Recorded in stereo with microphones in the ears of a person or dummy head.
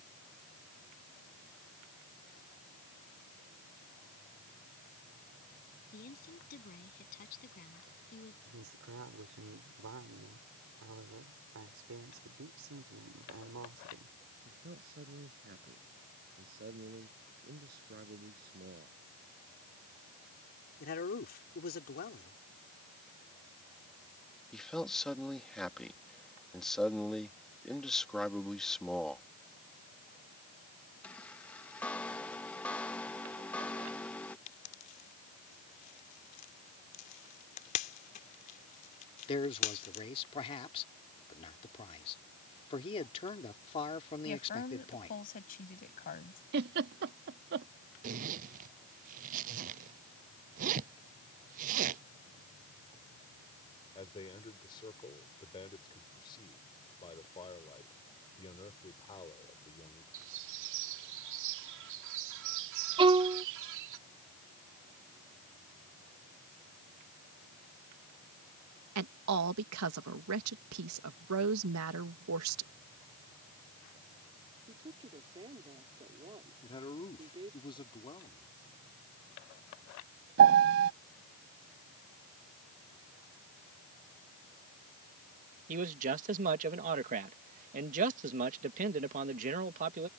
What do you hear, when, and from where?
5.9 s a woman speaking: 50° left (ahead or behind)
8.4 s a man speaking: 65° right (ahead or behind)
14.4 s a man speaking: 55° right (ahead or behind)
20.8 s a man speaking: 55° left (ahead or behind)
24.5 s a man speaking: 5° left (ahead or behind)
31.0 s a chime: 10° left (ahead or behind)
34.5 s a pop: 35° left (ahead or behind)
39.3 s a man speaking: 30° left (ahead or behind)
44.2 s a woman speaking: 50° left (ahead or behind)
46.5 s a giggle: 55° right (ahead or behind)
48.0 s a zipper: 40° right (ahead or behind)
54.0 s a man speaking: 25° left (ahead or behind)
60.1 s a bird: 70° right (ahead or behind)
63.0 s a violin: 25° right (ahead or behind)
69.0 s a woman speaking: 80° right
74.7 s a woman speaking: 30° right (ahead or behind)
76.6 s a man speaking: 25° left (ahead or behind)
80.4 s a piano: 60° right (ahead or behind)
85.7 s a man speaking: 45° right (ahead or behind)